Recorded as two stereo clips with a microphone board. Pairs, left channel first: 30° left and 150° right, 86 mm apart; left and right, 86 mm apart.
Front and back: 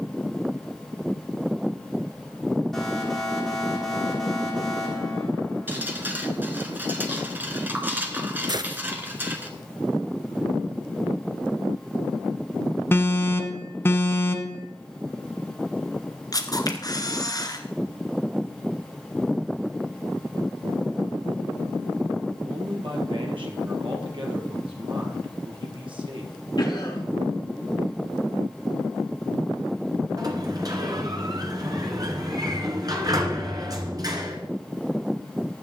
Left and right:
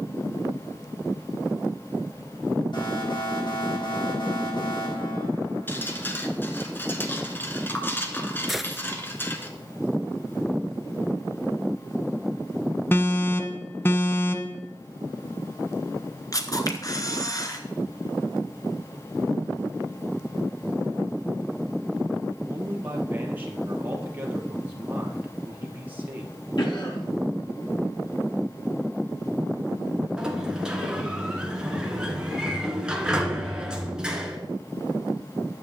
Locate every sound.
2.7 s an alarm: 115° left, 6 m
5.7 s dripping: 150° left, 1.9 m
8.5 s a gunshot: straight behind, 0.6 m
12.9 s an alarm: 60° left, 1.1 m
16.3 s a camera shutter: 55° left, 1.6 m
22.5 s a man speaking: 155° right, 3.5 m
26.6 s a cough: 60° left, 5 m
30.2 s a sliding door: 170° right, 2.0 m